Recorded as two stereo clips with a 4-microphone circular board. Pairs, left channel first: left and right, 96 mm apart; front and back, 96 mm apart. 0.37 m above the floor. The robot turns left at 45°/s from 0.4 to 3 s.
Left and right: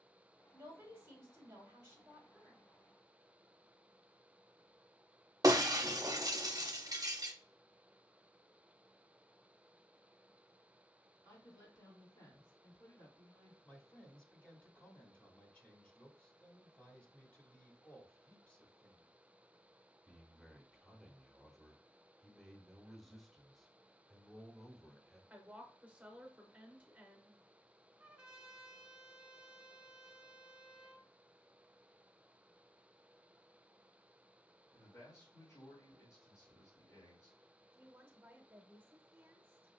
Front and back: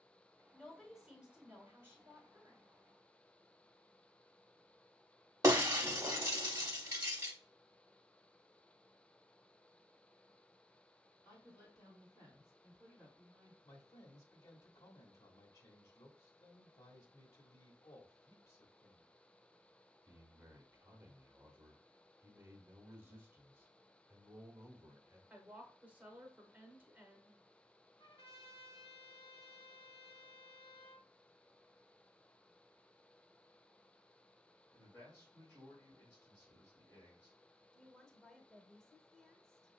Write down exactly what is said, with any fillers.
Nobody seems to know how she got burned. I would let down the fence and put it up behind me. My friends began to comment on my changed looks and advised me to leave off heaps of things. Being very cunning, however, he made no resistance and rolled over and I walked the cellar from end to end. In the vast majority of instances, the eggs... Do you want to buy up the adhesive he asked?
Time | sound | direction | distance
0.5 | a woman speaking | 90° right | 1.5 m
5.4 | breaking glass | 135° right | 0.7 m
11.2 | a woman speaking | 80° left | 2.5 m
13.6 | a man speaking | 25° left | 1.2 m
20.1 | a man speaking | straight behind | 0.9 m
25.3 | a woman speaking | 140° right | 1.1 m
28.0 | a trumpet | 10° right | 0.7 m
34.7 | a man speaking | 70° left | 1.9 m
37.7 | a woman speaking | 70° right | 0.8 m